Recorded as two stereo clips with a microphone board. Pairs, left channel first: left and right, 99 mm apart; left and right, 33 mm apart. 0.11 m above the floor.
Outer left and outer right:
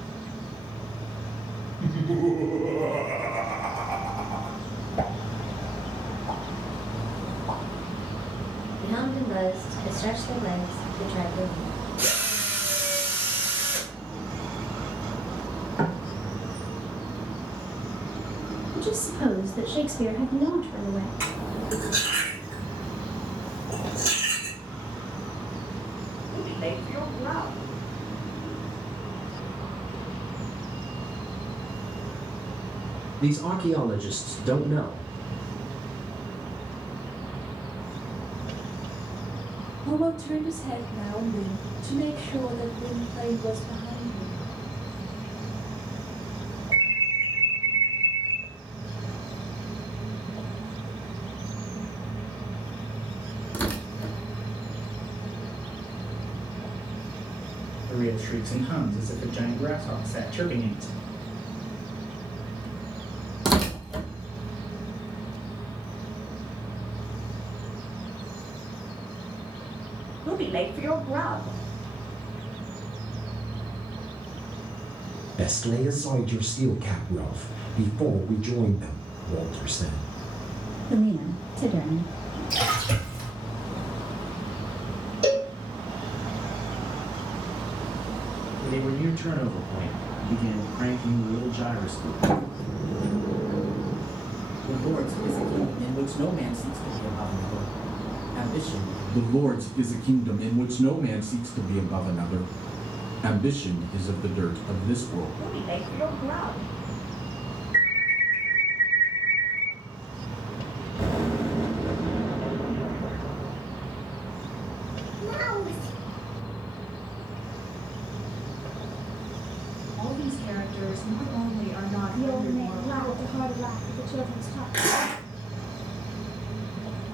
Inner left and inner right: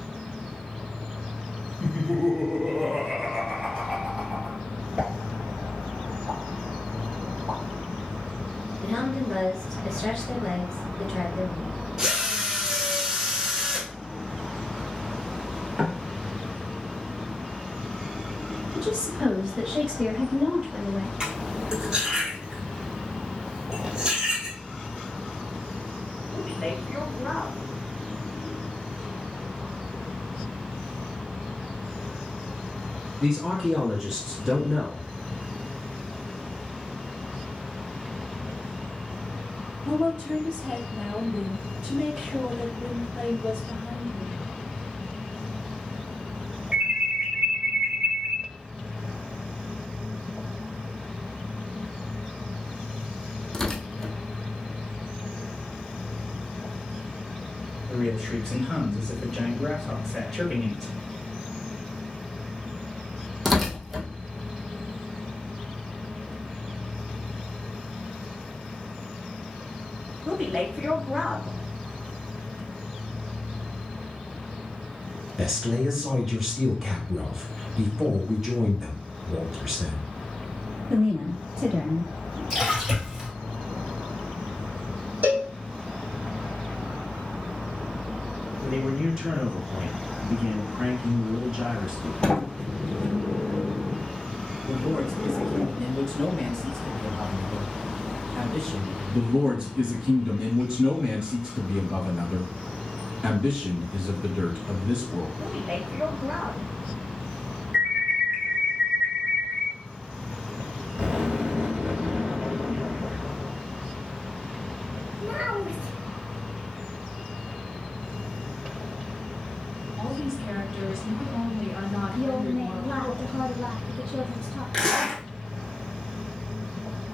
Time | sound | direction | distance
1.8 | laughter | 10° left (ahead or behind) | 1.6 m
5.0 | a pop | 35° right (ahead or behind) | 1.7 m
8.8 | a woman speaking | 20° left (ahead or behind) | 1.4 m
12.0 | a drill | 20° right (ahead or behind) | 0.8 m
15.8 | knocking | 25° right (ahead or behind) | 1.1 m
18.7 | a woman speaking | 20° right (ahead or behind) | 1.6 m
21.2 | cutlery clinking | 25° right (ahead or behind) | 1.5 m
26.3 | a woman speaking | 20° left (ahead or behind) | 1.1 m
33.2 | a man speaking | 15° right (ahead or behind) | 1.2 m
39.9 | a woman speaking | 5° right (ahead or behind) | 1.8 m
46.7 | an alarm | 35° right (ahead or behind) | 1.7 m
53.5 | tearing paper | 20° left (ahead or behind) | 0.6 m
57.9 | a man speaking | 5° left (ahead or behind) | 2 m
63.5 | tearing paper | centre (ahead or behind) | 0.9 m
70.2 | a woman speaking | 15° right (ahead or behind) | 1.4 m
75.4 | a man speaking | 10° right (ahead or behind) | 1.1 m
80.9 | a woman speaking | 25° right (ahead or behind) | 2 m
82.5 | a splash | 10° right (ahead or behind) | 2 m
85.2 | a cowbell | 80° right | 0.9 m
88.6 | a man speaking | 20° right (ahead or behind) | 1.3 m
92.2 | a sliding door | 25° left (ahead or behind) | 1.0 m
94.7 | a man speaking | 15° left (ahead or behind) | 1.1 m
99.1 | a man speaking | 20° right (ahead or behind) | 1.4 m
105.4 | a woman speaking | 25° right (ahead or behind) | 1.8 m
107.7 | an alarm | 25° right (ahead or behind) | 2 m
111.0 | an explosion | 30° right (ahead or behind) | 1.1 m
115.2 | a child speaking | 40° right (ahead or behind) | 1.6 m
120.0 | a woman speaking | 10° right (ahead or behind) | 1.1 m
122.1 | a woman speaking | 30° left (ahead or behind) | 1.7 m
124.7 | a zipper | 20° left (ahead or behind) | 1.1 m